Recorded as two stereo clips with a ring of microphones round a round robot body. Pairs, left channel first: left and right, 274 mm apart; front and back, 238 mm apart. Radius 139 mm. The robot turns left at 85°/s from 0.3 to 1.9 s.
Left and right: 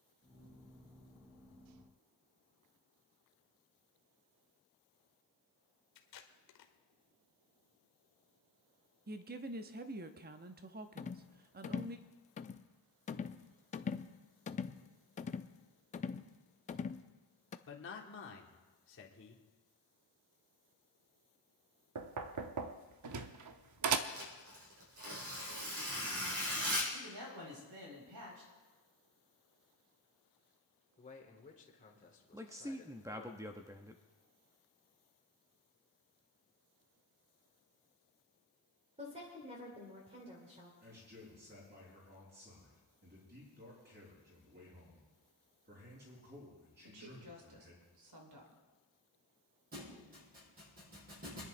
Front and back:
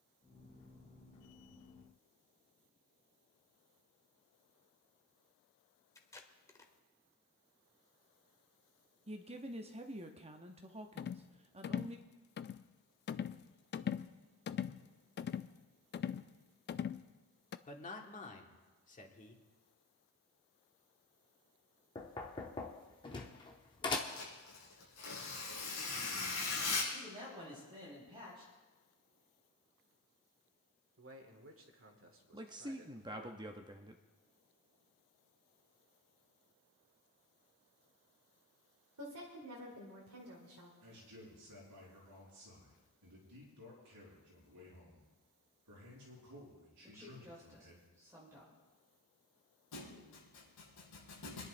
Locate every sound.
6.0 s tape being pulled: 80° left, 1.4 m
9.1 s a woman speaking: 125° right, 0.7 m
11.0 s a rattle: 30° left, 0.5 m
17.7 s a man speaking: 55° left, 2 m
21.9 s knocking: 70° right, 0.8 m
24.1 s tearing paper: 50° right, 5 m
26.9 s a man speaking: 105° right, 5 m
31.0 s a man speaking: 155° left, 1.9 m
32.3 s a man speaking: 150° right, 0.7 m
39.0 s a woman speaking: 160° right, 2 m
40.8 s a man speaking: 145° right, 6 m
46.8 s a woman speaking: 100° right, 2.5 m
49.7 s a thud: 30° right, 5 m